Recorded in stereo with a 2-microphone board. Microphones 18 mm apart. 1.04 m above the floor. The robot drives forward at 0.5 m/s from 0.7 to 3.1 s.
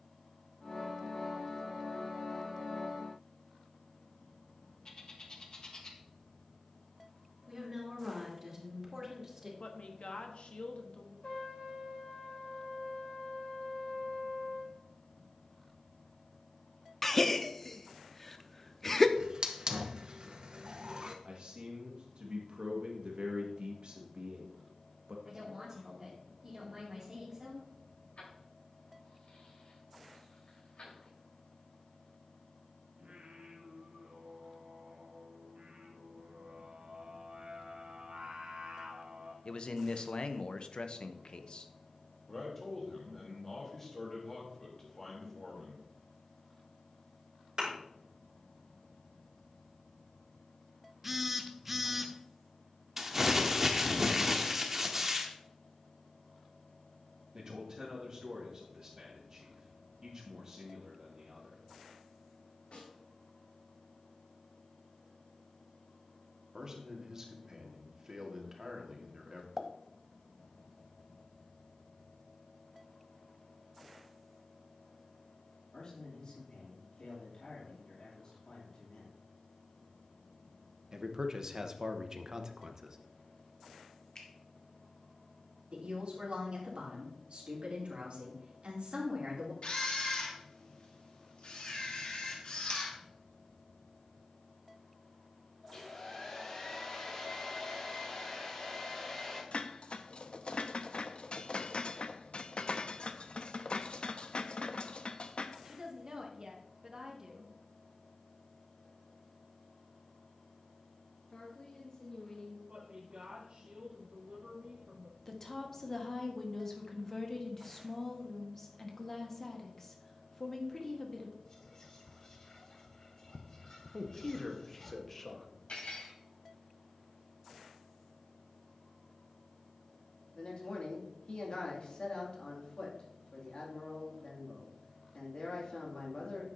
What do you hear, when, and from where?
4.8 s a bird: 45° left (ahead or behind), 1.3 m
7.5 s a woman speaking: 25° right (ahead or behind), 2.5 m
9.6 s a woman speaking: 70° left (ahead or behind), 1.2 m
11.2 s a trumpet: 65° left (ahead or behind), 4.5 m
17.0 s a gasp: 10° left (ahead or behind), 0.6 m
19.2 s a hiss: 45° right (ahead or behind), 0.8 m
21.2 s a man speaking: 60° right (ahead or behind), 1.6 m
25.2 s a woman speaking: 15° right (ahead or behind), 2.5 m
28.2 s keys jangling: 85° left, 4 m
33.0 s singing: 75° right (ahead or behind), 1.6 m
39.5 s a man speaking: 55° left (ahead or behind), 0.7 m
42.3 s a man speaking: 20° left (ahead or behind), 3 m
47.6 s a thud: 40° right (ahead or behind), 5 m
51.0 s a phone buzzing: 10° right (ahead or behind), 0.7 m
53.0 s crumpling: 15° right (ahead or behind), 1.0 m
57.3 s a man speaking: 45° right (ahead or behind), 1.5 m
62.7 s a snare drum: 75° left (ahead or behind), 5 m
66.5 s a man speaking: 35° right (ahead or behind), 1.7 m
69.6 s a pop: 30° right (ahead or behind), 0.9 m
75.7 s a man speaking: 50° left (ahead or behind), 2.5 m
80.9 s a man speaking: 30° right (ahead or behind), 0.8 m
84.2 s a finger snap: 45° left (ahead or behind), 1.9 m
85.7 s a woman speaking: 80° right, 2.5 m
89.6 s a camera shutter: 65° left (ahead or behind), 2 m
95.6 s a hair dryer: 40° left (ahead or behind), 2.5 m
99.5 s dishes clattering: 60° left (ahead or behind), 0.5 m
105.7 s a woman speaking: 45° right (ahead or behind), 1.5 m
111.3 s a woman speaking: 30° left (ahead or behind), 1.6 m
112.7 s a woman speaking: 80° right, 2.0 m
115.2 s a woman speaking: 25° left (ahead or behind), 1.4 m
121.5 s whispering: 30° left (ahead or behind), 0.6 m
123.9 s a man speaking: 15° left (ahead or behind), 1.2 m
125.7 s cutlery clinking: 85° left, 4 m
130.3 s a man speaking: 60° left (ahead or behind), 2 m